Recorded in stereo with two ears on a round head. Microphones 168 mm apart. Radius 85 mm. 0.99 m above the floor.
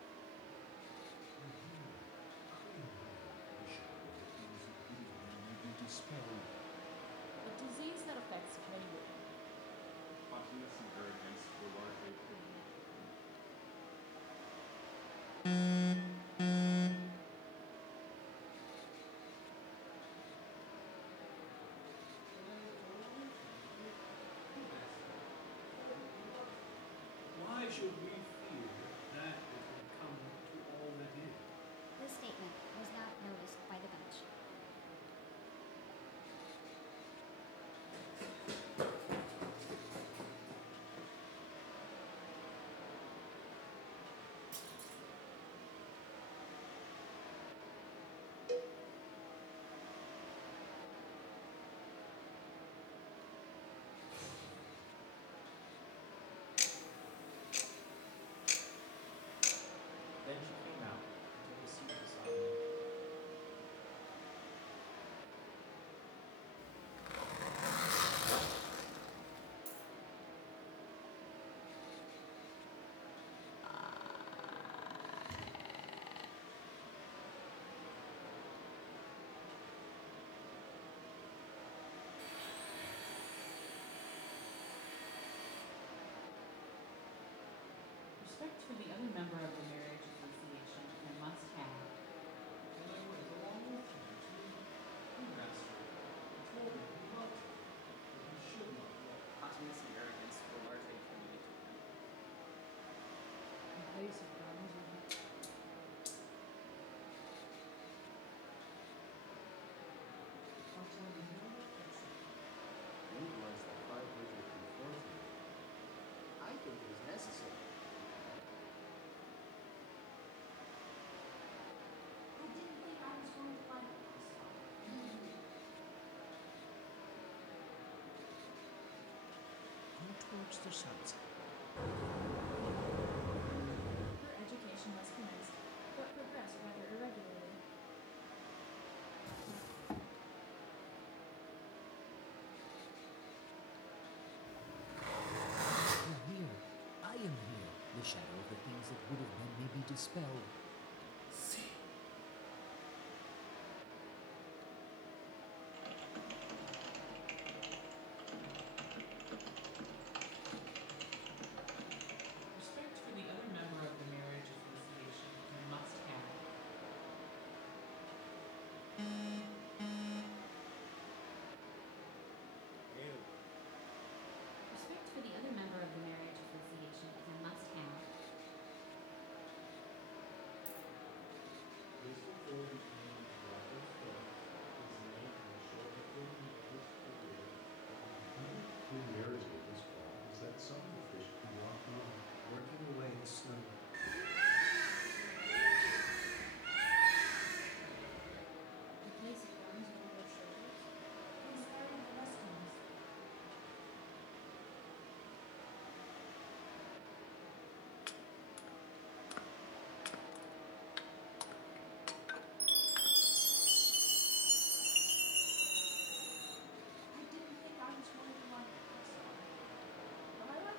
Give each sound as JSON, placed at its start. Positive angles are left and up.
{"t": 1.4, "sound": "a man speaking", "side_deg": 80, "distance_m": 7.0}
{"t": 7.5, "sound": "a woman speaking", "side_deg": -25, "distance_m": 1.1}
{"t": 10.3, "sound": "a man speaking", "side_deg": -30, "distance_m": 1.1}
{"t": 15.4, "sound": "an alarm", "side_deg": 30, "distance_m": 0.9}
{"t": 22.3, "sound": "a man speaking", "side_deg": 40, "distance_m": 6.0}
{"t": 27.4, "sound": "a man speaking", "side_deg": 60, "distance_m": 2.5}
{"t": 32.0, "sound": "a woman speaking", "side_deg": 25, "distance_m": 0.9}
{"t": 37.9, "sound": "running footsteps", "side_deg": -70, "distance_m": 4.5}
{"t": 44.5, "sound": "a clunk", "side_deg": -45, "distance_m": 1.2}
{"t": 48.5, "sound": "a cowbell", "side_deg": -60, "distance_m": 1.4}
{"t": 54.1, "sound": "an explosion", "side_deg": -25, "distance_m": 3.5}
{"t": 56.6, "sound": "ticking", "side_deg": 40, "distance_m": 0.8}
{"t": 60.2, "sound": "a man speaking", "side_deg": -20, "distance_m": 1.8}
{"t": 61.9, "sound": "a doorbell", "side_deg": -55, "distance_m": 2.5}
{"t": 66.6, "sound": "a zipper", "side_deg": 65, "distance_m": 1.3}
{"t": 69.7, "sound": "a dropped coin", "side_deg": -35, "distance_m": 3.0}
{"t": 73.6, "sound": "a rattle", "side_deg": 25, "distance_m": 0.6}
{"t": 75.3, "sound": "a thud", "side_deg": -60, "distance_m": 2.5}
{"t": 82.2, "sound": "a blender", "side_deg": -75, "distance_m": 3.0}
{"t": 88.2, "sound": "a woman speaking", "side_deg": -20, "distance_m": 2.0}
{"t": 92.8, "sound": "a man speaking", "side_deg": 30, "distance_m": 6.5}
{"t": 99.4, "sound": "a man speaking", "side_deg": -20, "distance_m": 1.7}
{"t": 103.8, "sound": "a woman speaking", "side_deg": 0, "distance_m": 0.7}
{"t": 105.1, "sound": "a splash", "side_deg": 55, "distance_m": 1.3}
{"t": 110.7, "sound": "a woman speaking", "side_deg": 0, "distance_m": 2.0}
{"t": 113.1, "sound": "a man speaking", "side_deg": 5, "distance_m": 1.3}
{"t": 116.4, "sound": "a man speaking", "side_deg": 5, "distance_m": 2.5}
{"t": 122.4, "sound": "a woman speaking", "side_deg": -15, "distance_m": 3.0}
{"t": 124.8, "sound": "laughter", "side_deg": 75, "distance_m": 5.0}
{"t": 130.0, "sound": "a woman speaking", "side_deg": 70, "distance_m": 0.6}
{"t": 131.8, "sound": "a door slam", "side_deg": 15, "distance_m": 3.0}
{"t": 134.2, "sound": "a woman speaking", "side_deg": 25, "distance_m": 1.7}
{"t": 139.3, "sound": "a drawer", "side_deg": 20, "distance_m": 0.5}
{"t": 144.4, "sound": "a zipper", "side_deg": -75, "distance_m": 5.0}
{"t": 146.1, "sound": "a man speaking", "side_deg": 20, "distance_m": 0.5}
{"t": 151.0, "sound": "whispering", "side_deg": -65, "distance_m": 2.5}
{"t": 155.7, "sound": "typing on a keyboard", "side_deg": -85, "distance_m": 1.0}
{"t": 162.6, "sound": "a woman speaking", "side_deg": -80, "distance_m": 5.0}
{"t": 169.0, "sound": "an alarm", "side_deg": 5, "distance_m": 1.3}
{"t": 172.9, "sound": "a man speaking", "side_deg": 20, "distance_m": 0.8}
{"t": 174.7, "sound": "a woman speaking", "side_deg": -75, "distance_m": 1.1}
{"t": 180.7, "sound": "a dropped coin", "side_deg": -10, "distance_m": 0.9}
{"t": 182.0, "sound": "a man speaking", "side_deg": 35, "distance_m": 3.0}
{"t": 188.3, "sound": "a man speaking", "side_deg": 40, "distance_m": 3.5}
{"t": 191.4, "sound": "a man speaking", "side_deg": 65, "distance_m": 2.0}
{"t": 193.9, "sound": "a bird", "side_deg": -55, "distance_m": 1.0}
{"t": 199.0, "sound": "a woman speaking", "side_deg": 35, "distance_m": 1.8}
{"t": 201.4, "sound": "a woman speaking", "side_deg": -30, "distance_m": 5.5}
{"t": 208.1, "sound": "chopping", "side_deg": 75, "distance_m": 0.6}
{"t": 212.6, "sound": "a chime", "side_deg": -10, "distance_m": 1.0}
{"t": 217.1, "sound": "a woman speaking", "side_deg": -20, "distance_m": 2.5}